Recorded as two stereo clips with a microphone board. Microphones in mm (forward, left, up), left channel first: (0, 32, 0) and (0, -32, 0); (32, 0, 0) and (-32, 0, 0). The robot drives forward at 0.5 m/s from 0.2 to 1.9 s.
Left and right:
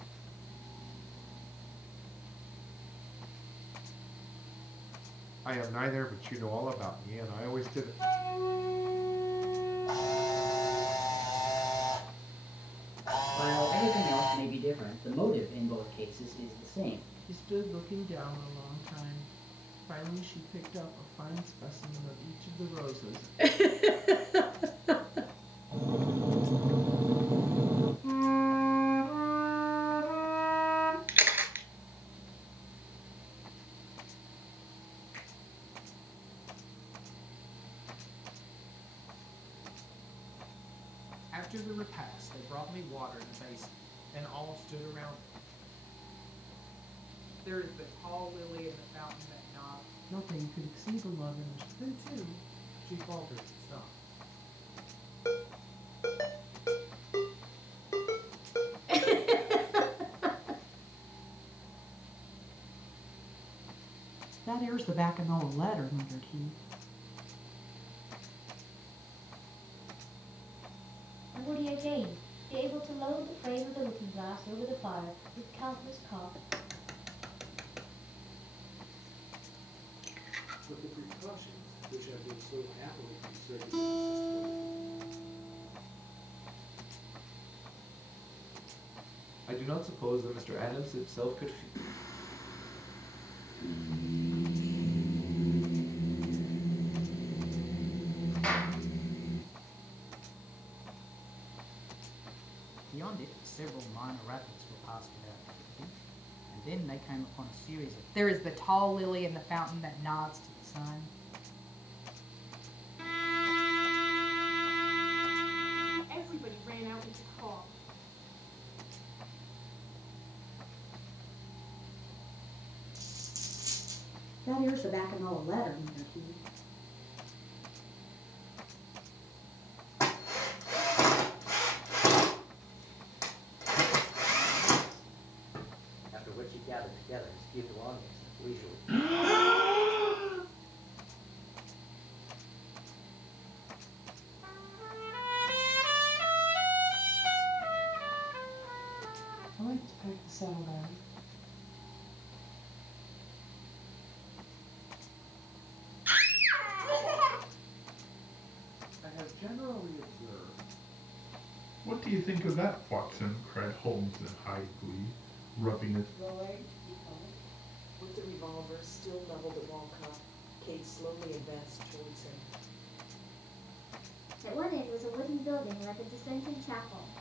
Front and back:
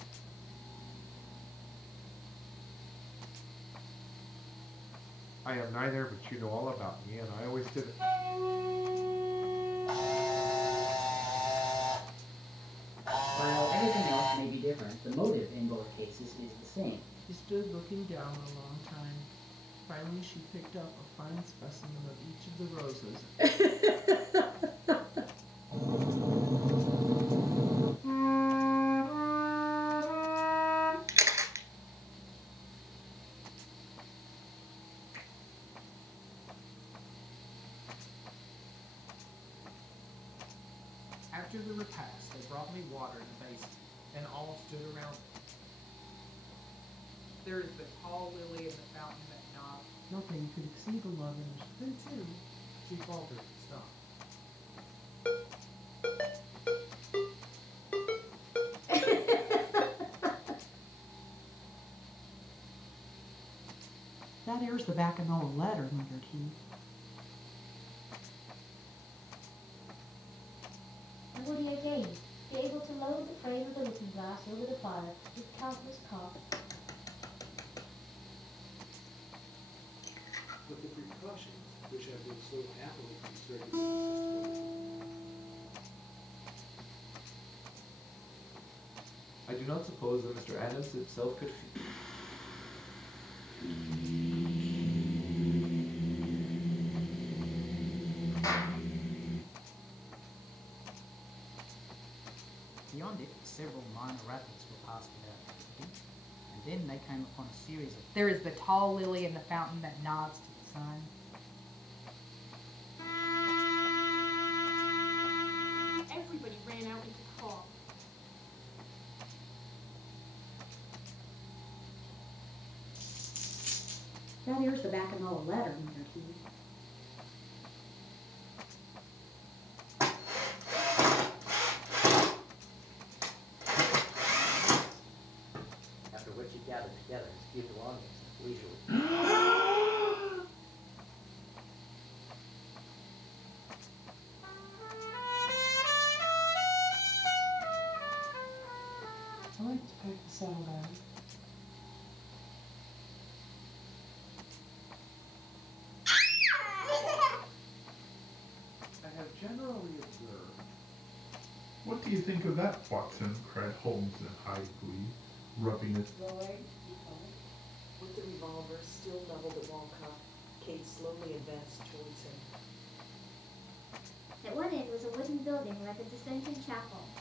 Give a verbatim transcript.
I am neither, but you know all about me, and I always did it. While everything else may be different, the motive in both cases is the same. She stood looking down a long time. Finally, she picked up a fine specimen of each of the roses. After the repast, they brought me water in a basin, and all stood around it. There is the tall lily in the fountain that nods. Nothing could exceed the love interest. Then, too, she faltered to stop. That here's the back of no letter, muttered he. And what do you gain? Be able to load the frame of the looking glass over the fire with countless cards. But the precautions which have been so happily conserved in the system. I do not suppose that Mister Adams himself could feel. Beyond it, several minor rapids were passed without difficulty, and then they came upon a series of... There is the tall lily in the fountain that nods to the sun. Everybody ran out into call. That here's the back of no letter, muttered he. After which he gathered together his few belongings leisurely. I like to pick the sound out. I have generally observed. What do you think of that, Watson? Cried Holmes in high glee, rubbing it. Roy, he called. With the revolver still leveled at Walcott, Kate slowly advanced towards him. At one end was a wooden building like a descending chapel,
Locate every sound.
5.5 s a man speaking: 5° right, 1.0 m
8.0 s a flute: 125° left, 0.7 m
9.9 s a camera shutter: 85° left, 3 m
13.3 s a man speaking: 145° left, 4.5 m
17.3 s a woman speaking: 105° right, 1.1 m
23.4 s a giggle: 175° left, 1.3 m
25.7 s breathing: 140° right, 0.7 m
28.0 s a flute: 40° left, 1.3 m
31.1 s a camera shutter: 145° right, 0.7 m
35.1 s a finger snap: 145° left, 4.5 m
41.3 s a man speaking: 175° left, 1.2 m
47.5 s a woman speaking: 55° right, 1.8 m
50.1 s a woman speaking: 155° right, 1.0 m
51.8 s a man speaking: 35° left, 2 m
55.2 s a ringtone: 65° left, 1.2 m
58.9 s a giggle: 5° right, 1.7 m
64.5 s a woman speaking: 45° left, 1.0 m
71.3 s a woman speaking: 15° right, 4.5 m
76.3 s a crack: 5° right, 0.6 m
80.7 s a man speaking: 60° right, 3 m
83.7 s a guitar: 170° left, 1.7 m
89.5 s a man speaking: 30° right, 1.3 m
91.8 s singing: 80° left, 0.9 m
98.4 s a clap: 15° left, 2.5 m
102.9 s a man speaking: 55° left, 1.1 m
108.2 s a woman speaking: 165° left, 1.0 m
113.0 s a violin: 5° right, 1.1 m
116.1 s a woman speaking: 120° right, 1.7 m
123.0 s a dropped coin: 75° right, 1.7 m
124.5 s a woman speaking: 65° left, 2.5 m
130.0 s a drill: 130° left, 4 m
136.1 s a man speaking: 125° left, 5 m
138.9 s a gasp: straight ahead, 3 m
144.4 s a trumpet: 30° right, 1.2 m
149.6 s a woman speaking: 105° left, 5.5 m
156.1 s a scream: 95° right, 1.2 m
159.0 s a man speaking: 65° right, 2 m
161.8 s a man speaking: 150° left, 3.5 m
166.1 s a woman speaking: 105° left, 5.5 m
168.0 s a woman speaking: 110° left, 5 m
174.4 s a woman speaking: 95° left, 2 m